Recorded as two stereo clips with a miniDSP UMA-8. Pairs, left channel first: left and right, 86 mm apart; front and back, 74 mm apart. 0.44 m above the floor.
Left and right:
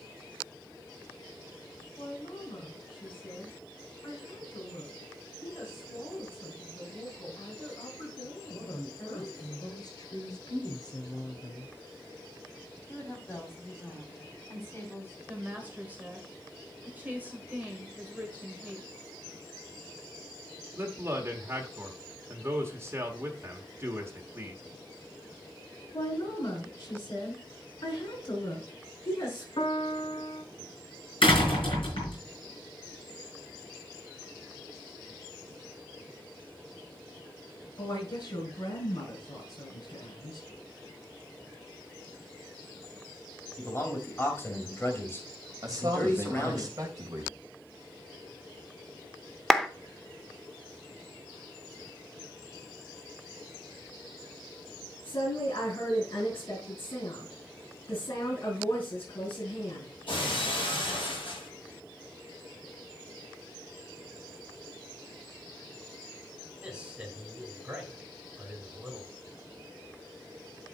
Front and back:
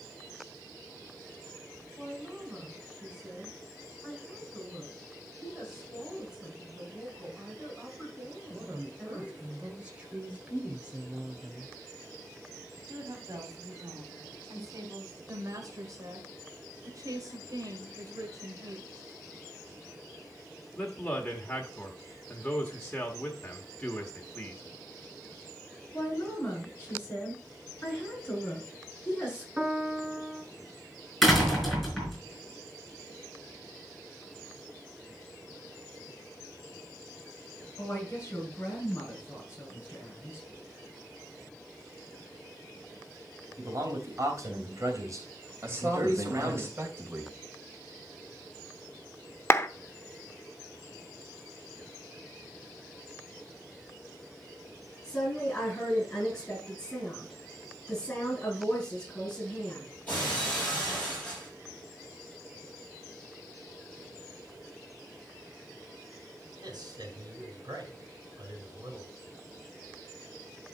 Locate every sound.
2.0 s a woman speaking: 100° left, 3.5 m
8.5 s a woman speaking: 110° left, 2 m
12.9 s a woman speaking: 150° left, 2.5 m
15.3 s a woman speaking: 160° right, 1.7 m
20.8 s a man speaking: 60° right, 1.3 m
25.9 s a woman speaking: 60° left, 6 m
29.6 s a piano: 105° left, 1.2 m
31.2 s a door slam: 90° left, 5 m
37.8 s a woman speaking: 55° left, 6.5 m
43.6 s a man speaking: 145° left, 2.5 m
45.6 s a man speaking: 130° right, 2.5 m
49.5 s a clap: 5° left, 0.8 m
55.0 s a woman speaking: 80° left, 6.5 m
60.1 s breaking glass: 70° left, 5.5 m
66.6 s a man speaking: 170° right, 3.5 m